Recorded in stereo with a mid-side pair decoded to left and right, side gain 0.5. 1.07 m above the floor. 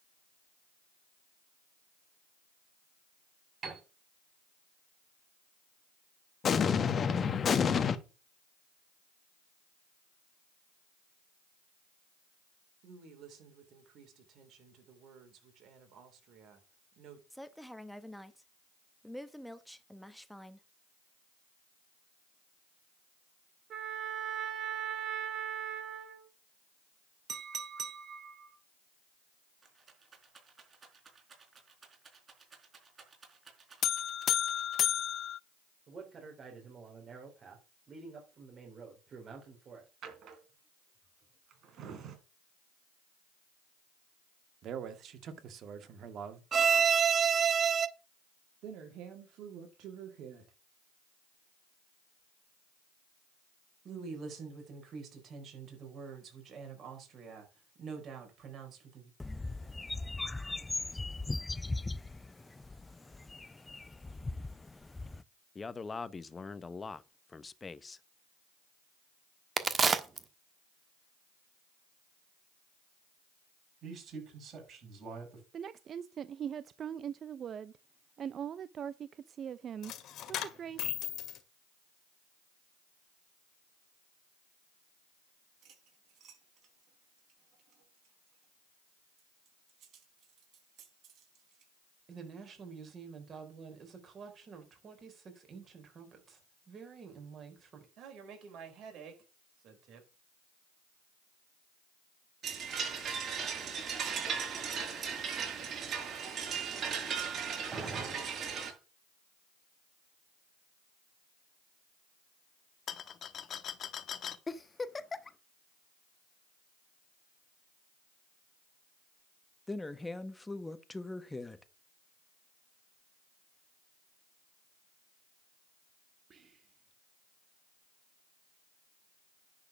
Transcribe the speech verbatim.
Louis listened with increased attention to the words which Anne of Austria noted. Soak the herring overnight. Remove the milch and mash fine. The woodcutter guided him along a narrow path leading up from the main road through mountain forest. Therewith she took the sword from her love. Then her hand flew up to her head. Louis listened with increased attention to the words which Anne of Austria no doubt pronounced with a... The other lobbies learned a lot from space. These two conceptions lie at the... The next instant he had sprung into the wood, and all that Dorothy could see of him was a great... In the National Museum in Dublin is a collection of twenty-six ancient trumpets, varying in length from... Now you're making my head ache, said Tip. Then her hand flew up to her head.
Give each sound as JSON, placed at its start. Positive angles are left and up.
{"t": 3.6, "sound": "a piano", "azimuth_deg": -40, "distance_m": 7.5}
{"t": 6.4, "sound": "an explosion", "azimuth_deg": 40, "distance_m": 1.4}
{"t": 12.8, "sound": "a woman speaking", "azimuth_deg": -65, "distance_m": 3.5}
{"t": 17.3, "sound": "a woman speaking", "azimuth_deg": 0, "distance_m": 1.3}
{"t": 23.7, "sound": "a trumpet", "azimuth_deg": -50, "distance_m": 3.0}
{"t": 27.3, "sound": "a clink", "azimuth_deg": -40, "distance_m": 2.5}
{"t": 29.6, "sound": "a rattle", "azimuth_deg": -40, "distance_m": 4.5}
{"t": 33.8, "sound": "a buzzer", "azimuth_deg": 55, "distance_m": 0.6}
{"t": 35.9, "sound": "a man speaking", "azimuth_deg": -45, "distance_m": 3.5}
{"t": 40.0, "sound": "a drawer", "azimuth_deg": -60, "distance_m": 3.0}
{"t": 44.6, "sound": "a man speaking", "azimuth_deg": -60, "distance_m": 1.9}
{"t": 46.5, "sound": "a violin", "azimuth_deg": -45, "distance_m": 0.8}
{"t": 48.6, "sound": "a woman speaking", "azimuth_deg": -70, "distance_m": 2.5}
{"t": 53.9, "sound": "a woman speaking", "azimuth_deg": -50, "distance_m": 5.0}
{"t": 59.2, "sound": "a bird", "azimuth_deg": 15, "distance_m": 0.5}
{"t": 65.5, "sound": "a man speaking", "azimuth_deg": 25, "distance_m": 0.9}
{"t": 69.6, "sound": "a crack", "azimuth_deg": -35, "distance_m": 1.4}
{"t": 73.8, "sound": "a man speaking", "azimuth_deg": -50, "distance_m": 7.0}
{"t": 75.5, "sound": "a woman speaking", "azimuth_deg": -50, "distance_m": 0.5}
{"t": 79.8, "sound": "a dropped coin", "azimuth_deg": 65, "distance_m": 1.8}
{"t": 85.6, "sound": "cutlery clinking", "azimuth_deg": -60, "distance_m": 4.5}
{"t": 92.1, "sound": "a woman speaking", "azimuth_deg": -45, "distance_m": 4.0}
{"t": 98.0, "sound": "a man speaking", "azimuth_deg": -65, "distance_m": 4.0}
{"t": 102.4, "sound": "a chime", "azimuth_deg": -50, "distance_m": 6.5}
{"t": 107.7, "sound": "a gunshot", "azimuth_deg": -35, "distance_m": 6.0}
{"t": 112.9, "sound": "a rattle", "azimuth_deg": 50, "distance_m": 1.3}
{"t": 114.5, "sound": "a giggle", "azimuth_deg": 25, "distance_m": 1.0}
{"t": 119.7, "sound": "a woman speaking", "azimuth_deg": 10, "distance_m": 1.5}
{"t": 126.3, "sound": "whispering", "azimuth_deg": -40, "distance_m": 2.0}